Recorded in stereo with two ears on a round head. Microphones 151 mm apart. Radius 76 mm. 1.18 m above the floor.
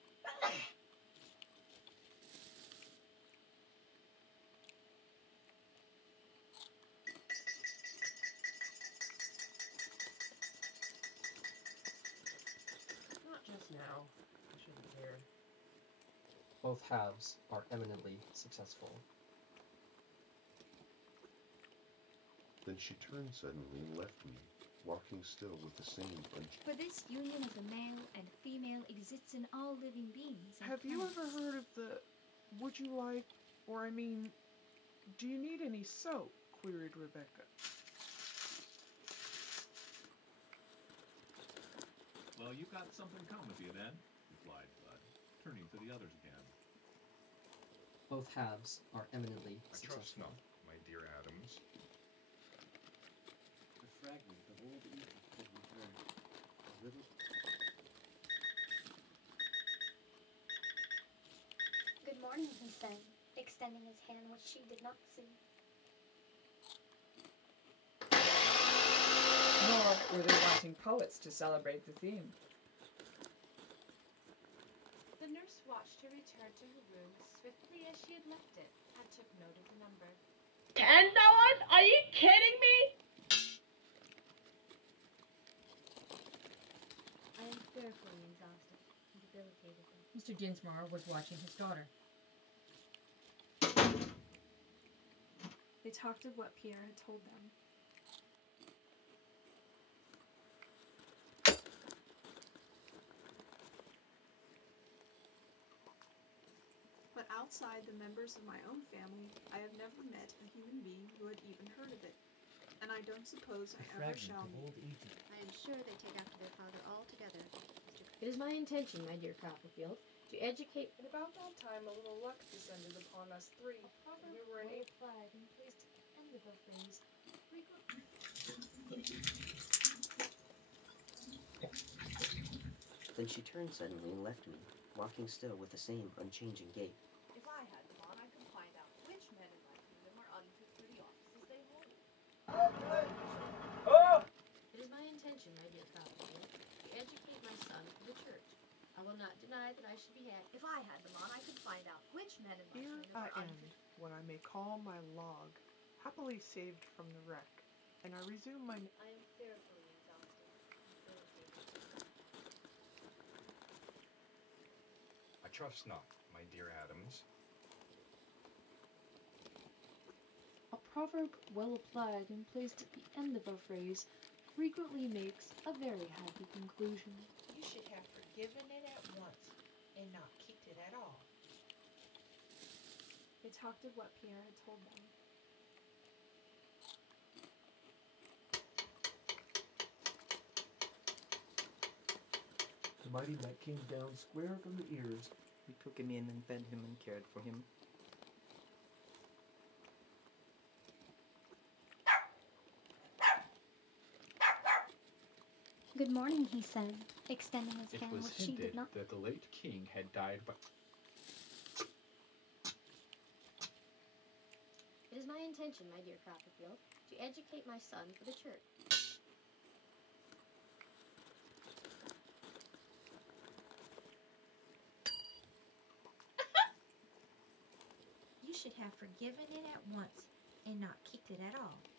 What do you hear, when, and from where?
0.2 s a sneeze: 5° left (ahead or behind), 1.8 m
7.1 s cutlery clinking: 25° left (ahead or behind), 1.9 m
13.2 s a woman speaking: 80° left, 1.1 m
16.6 s a man speaking: 35° left (ahead or behind), 1.5 m
22.7 s a man speaking: 30° right (ahead or behind), 0.7 m
26.7 s a woman speaking: 70° left (ahead or behind), 0.8 m
30.6 s a woman speaking: 5° left (ahead or behind), 0.6 m
37.6 s crumpling: 85° left, 0.8 m
42.4 s a man speaking: 10° right (ahead or behind), 2.0 m
48.1 s a man speaking: 50° left (ahead or behind), 1.5 m
49.7 s a man speaking: 70° left (ahead or behind), 1.0 m
53.8 s a man speaking: 15° right (ahead or behind), 1.5 m
57.2 s an alarm clock: 20° left (ahead or behind), 0.5 m
62.0 s a woman speaking: 25° left (ahead or behind), 2.0 m
68.0 s a blender: 30° left (ahead or behind), 0.5 m
69.6 s a woman speaking: 10° right (ahead or behind), 1.1 m
75.2 s a woman speaking: 50° left (ahead or behind), 1.3 m
80.8 s a shout: 85° right, 0.6 m
83.3 s dishes clattering: 70° left (ahead or behind), 0.8 m
87.4 s a woman speaking: 10° right (ahead or behind), 1.8 m
90.1 s a woman speaking: 60° right (ahead or behind), 0.7 m
93.6 s a door slam: 35° left (ahead or behind), 1.0 m
95.8 s a woman speaking: 45° left (ahead or behind), 1.0 m
101.5 s breaking glass: 35° left (ahead or behind), 1.6 m
107.2 s a woman speaking: 80° left, 0.9 m
113.8 s a man speaking: 45° right (ahead or behind), 0.7 m
115.3 s a woman speaking: 70° right (ahead or behind), 0.5 m
118.2 s a woman speaking: 20° left (ahead or behind), 1.3 m
121.0 s a woman speaking: 20° left (ahead or behind), 1.8 m
123.8 s a woman speaking: 50° left (ahead or behind), 1.1 m
127.9 s crushing: 50° left (ahead or behind), 1.2 m
133.2 s a man speaking: 30° left (ahead or behind), 1.0 m
137.3 s a woman speaking: 35° left (ahead or behind), 1.6 m
142.5 s a shout: 10° left (ahead or behind), 1.2 m
144.7 s a woman speaking: 75° left (ahead or behind), 1.1 m
150.5 s a woman speaking: 80° right, 0.6 m
152.7 s a woman speaking: 10° left (ahead or behind), 0.7 m
159.0 s a woman speaking: 30° left (ahead or behind), 1.9 m
165.4 s a man speaking: 20° left (ahead or behind), 1.7 m
170.7 s a woman speaking: 10° right (ahead or behind), 1.5 m
177.5 s a woman speaking: 30° left (ahead or behind), 1.9 m
183.4 s a woman speaking: 40° left (ahead or behind), 1.6 m
188.5 s ticking: 20° left (ahead or behind), 0.9 m
193.0 s a man speaking: 20° right (ahead or behind), 1.1 m
195.7 s a man speaking: 10° right (ahead or behind), 0.7 m
202.1 s a dog barking: 25° left (ahead or behind), 1.9 m
205.9 s a woman speaking: 25° left (ahead or behind), 0.5 m
207.9 s a man speaking: 40° left (ahead or behind), 1.6 m
210.6 s tape being pulled: 20° right (ahead or behind), 0.5 m
215.1 s a woman speaking: 5° right (ahead or behind), 1.4 m
218.9 s dishes clattering: 70° right (ahead or behind), 0.5 m
225.1 s cutlery clinking: 30° right (ahead or behind), 0.8 m
226.4 s a giggle: 30° left (ahead or behind), 1.1 m
228.4 s a woman speaking: 65° right (ahead or behind), 0.7 m